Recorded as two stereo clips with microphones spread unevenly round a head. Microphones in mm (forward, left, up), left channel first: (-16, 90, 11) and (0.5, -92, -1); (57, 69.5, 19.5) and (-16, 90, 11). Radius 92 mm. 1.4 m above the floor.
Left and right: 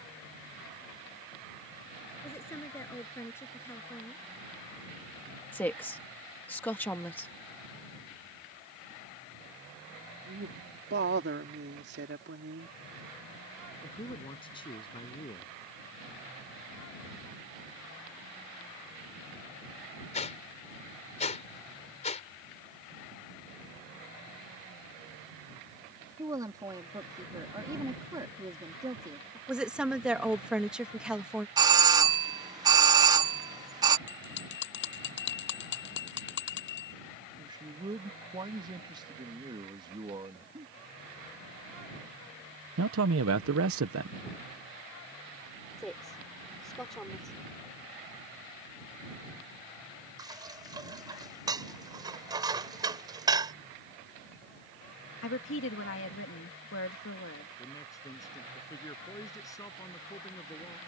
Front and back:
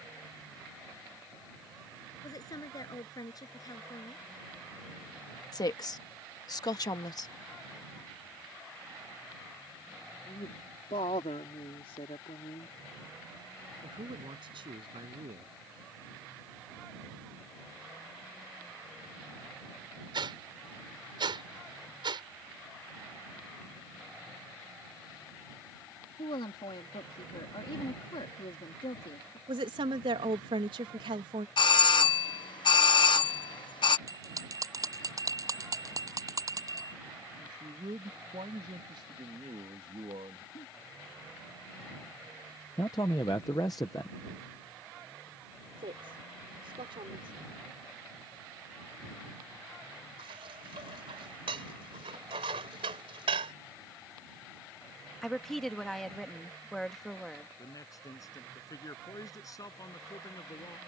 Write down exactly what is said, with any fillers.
Was it some of their old furniture from California? Six. Scotch omelette. You bother me, said Ibrahim. Well, who would want to choose my rule? Who will employ a bookkeeper or even a clerk who has been guilty? Was it some of their old furniture from California? If you were quite as interested in you as you are in... Now tell me about the rest of them. Six. Scotch omelette. I repeated what I had written, word for word. The next instant, the figure poised itself on the footing of the wall.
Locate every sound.
2.2 s a woman speaking: 20° left
5.5 s a woman speaking: 15° left
10.2 s a woman speaking: 50° right
13.8 s a man speaking: 160° left
20.1 s a whoosh: 150° left
26.2 s a woman speaking: 10° right
29.5 s a woman speaking: 170° right
31.6 s a doorbell: 20° right
34.1 s a bell: 125° left
37.4 s a man speaking: 150° right
40.5 s a giggle: 20° right
42.8 s a man speaking: 80° right
45.8 s a woman speaking: 175° right
50.2 s dishes clattering: 155° right
55.2 s a woman speaking: 70° left
57.6 s a man speaking: 25° left